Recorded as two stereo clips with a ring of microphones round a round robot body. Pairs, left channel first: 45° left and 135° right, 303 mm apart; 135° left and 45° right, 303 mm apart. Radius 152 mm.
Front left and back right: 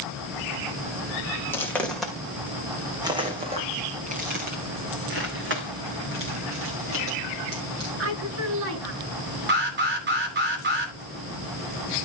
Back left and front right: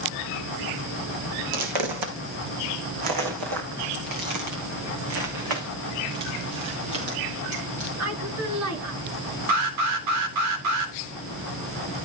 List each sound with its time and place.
1.5 s footsteps: 40° right, 2.5 m; by 7.9 s 95° right, 5 m
8.0 s a woman speaking: 90° right, 9.5 m
9.5 s an alarm: 80° right, 3 m